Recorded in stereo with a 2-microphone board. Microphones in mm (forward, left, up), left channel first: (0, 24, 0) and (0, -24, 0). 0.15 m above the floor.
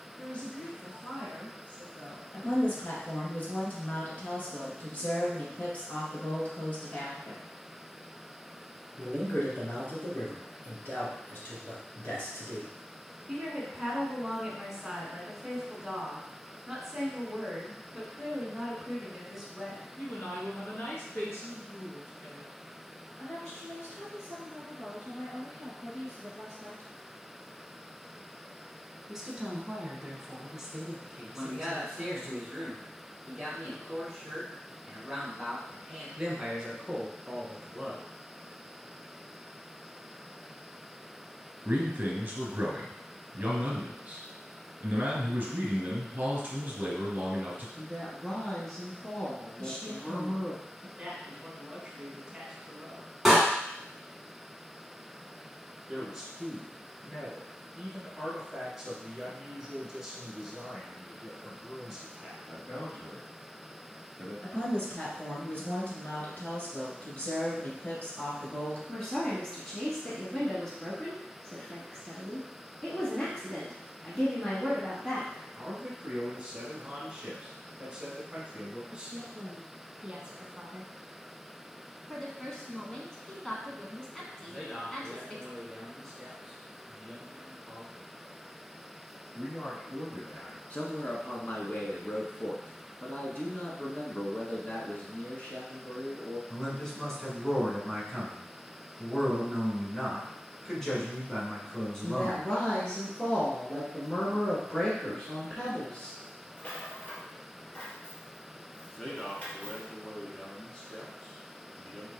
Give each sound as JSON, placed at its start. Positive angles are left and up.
{"t": 0.2, "sound": "a woman speaking", "side_deg": 35, "distance_m": 2.0}
{"t": 2.3, "sound": "a woman speaking", "side_deg": 40, "distance_m": 2.0}
{"t": 9.0, "sound": "a man speaking", "side_deg": 50, "distance_m": 2.0}
{"t": 13.3, "sound": "a woman speaking", "side_deg": -5, "distance_m": 1.3}
{"t": 20.0, "sound": "a woman speaking", "side_deg": 50, "distance_m": 1.9}
{"t": 23.2, "sound": "a woman speaking", "side_deg": 60, "distance_m": 2.0}
{"t": 29.1, "sound": "a woman speaking", "side_deg": -10, "distance_m": 1.2}
{"t": 31.3, "sound": "a man speaking", "side_deg": 0, "distance_m": 1.3}
{"t": 36.2, "sound": "a man speaking", "side_deg": -10, "distance_m": 1.3}
{"t": 41.6, "sound": "a man speaking", "side_deg": -25, "distance_m": 1.9}
{"t": 47.8, "sound": "a woman speaking", "side_deg": 15, "distance_m": 1.2}
{"t": 49.6, "sound": "a woman speaking", "side_deg": 20, "distance_m": 1.1}
{"t": 51.0, "sound": "a man speaking", "side_deg": -15, "distance_m": 1.5}
{"t": 53.2, "sound": "a door slam", "side_deg": 0, "distance_m": 1.2}
{"t": 55.9, "sound": "a man speaking", "side_deg": 0, "distance_m": 2.0}
{"t": 62.5, "sound": "a man speaking", "side_deg": 40, "distance_m": 2.5}
{"t": 64.4, "sound": "a woman speaking", "side_deg": 40, "distance_m": 2.0}
{"t": 68.9, "sound": "a woman speaking", "side_deg": 25, "distance_m": 1.3}
{"t": 75.5, "sound": "a man speaking", "side_deg": -20, "distance_m": 1.3}
{"t": 78.9, "sound": "a woman speaking", "side_deg": -20, "distance_m": 1.2}
{"t": 82.1, "sound": "a woman speaking", "side_deg": 15, "distance_m": 1.0}
{"t": 84.5, "sound": "a man speaking", "side_deg": 5, "distance_m": 1.7}
{"t": 89.3, "sound": "a man speaking", "side_deg": 20, "distance_m": 2.0}
{"t": 90.7, "sound": "a man speaking", "side_deg": 35, "distance_m": 1.2}
{"t": 96.5, "sound": "a man speaking", "side_deg": 15, "distance_m": 1.7}
{"t": 102.0, "sound": "a woman speaking", "side_deg": 25, "distance_m": 1.6}
{"t": 106.6, "sound": "a rattle", "side_deg": 35, "distance_m": 2.0}
{"t": 108.9, "sound": "a man speaking", "side_deg": 20, "distance_m": 1.3}